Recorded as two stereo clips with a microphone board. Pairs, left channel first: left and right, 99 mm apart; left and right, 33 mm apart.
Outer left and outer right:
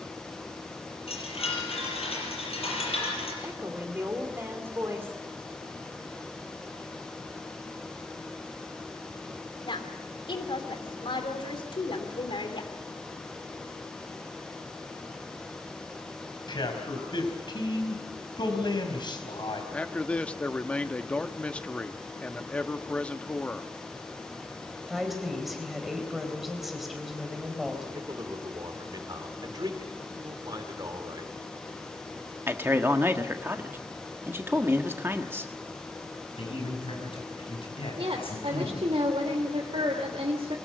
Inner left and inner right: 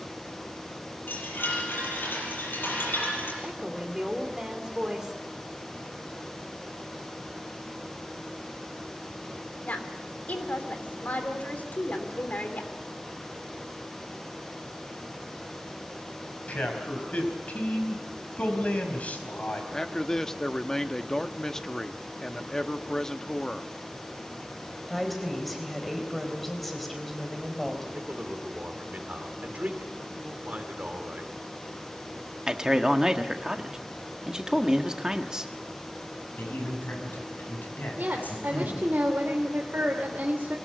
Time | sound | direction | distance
1.1 | a chime | 80° left | 6.5 m
3.4 | a woman speaking | 25° right (ahead or behind) | 2.5 m
9.7 | a woman speaking | 55° left (ahead or behind) | 3 m
16.5 | a man speaking | 50° left (ahead or behind) | 4.5 m
19.7 | a man speaking | 10° left (ahead or behind) | 0.9 m
24.9 | a woman speaking | centre (ahead or behind) | 4 m
27.9 | a man speaking | 45° right (ahead or behind) | 3 m
32.5 | a man speaking | 25° right (ahead or behind) | 1.6 m
36.4 | a man speaking | 65° left (ahead or behind) | 6.5 m
38.0 | a woman speaking | 65° right (ahead or behind) | 2.5 m